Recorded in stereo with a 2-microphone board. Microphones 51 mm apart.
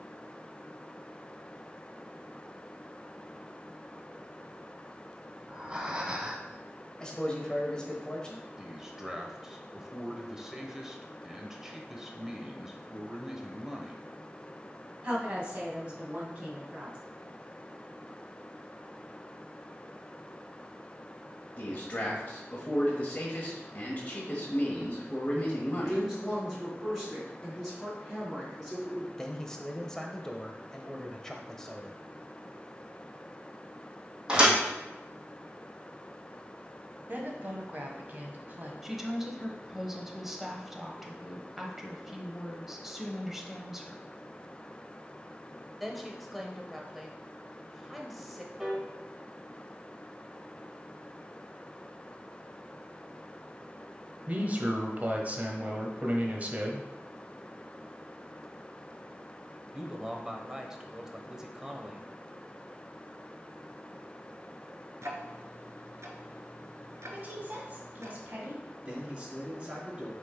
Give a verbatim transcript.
I suppose you've heard of his good fortune? These drafts afford the safest and cheapest means for remitting money. How could I say there was but one king in France? These drafts afford the safest and cheapest means for remitting money. Jim's lungs were bursting and his heart hammering as if it would... Then he slid inside the door and ordered a chocolate soda. Then the phonograph began to play. She turns with her proposal to a staff doctor who, after a few words, soon understands her. Then she exclaimed abruptly, "I'm sick." "Me, sir," replied Sam Weller, putting in his head. "You belong by rights to girls like Lizzie Connolly." Fifteen cents? Yes, Peggy. Then he slid inside the door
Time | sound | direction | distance
5.4 | breathing | 20° right (ahead or behind) | 1.0 m
7.0 | a man speaking | 15° left (ahead or behind) | 1.4 m
8.6 | a man speaking | 10° right (ahead or behind) | 1.0 m
15.0 | a woman speaking | 25° right (ahead or behind) | 2 m
21.6 | a man speaking | 30° left (ahead or behind) | 1.3 m
25.9 | a woman speaking | 5° right (ahead or behind) | 3.5 m
29.2 | a man speaking | 10° left (ahead or behind) | 0.9 m
34.3 | a thud | 20° right (ahead or behind) | 3 m
37.1 | a woman speaking | 40° right (ahead or behind) | 1.6 m
38.8 | a woman speaking | 5° right (ahead or behind) | 1.1 m
45.8 | a woman speaking | centre (ahead or behind) | 0.9 m
48.6 | a piano | 15° right (ahead or behind) | 1.1 m
54.3 | a man speaking | 35° right (ahead or behind) | 1.2 m
59.7 | a man speaking | 10° right (ahead or behind) | 0.9 m
65.0 | ticking | 75° right (ahead or behind) | 1.1 m
67.1 | a woman speaking | 35° right (ahead or behind) | 2 m
68.8 | a man speaking | 25° right (ahead or behind) | 3 m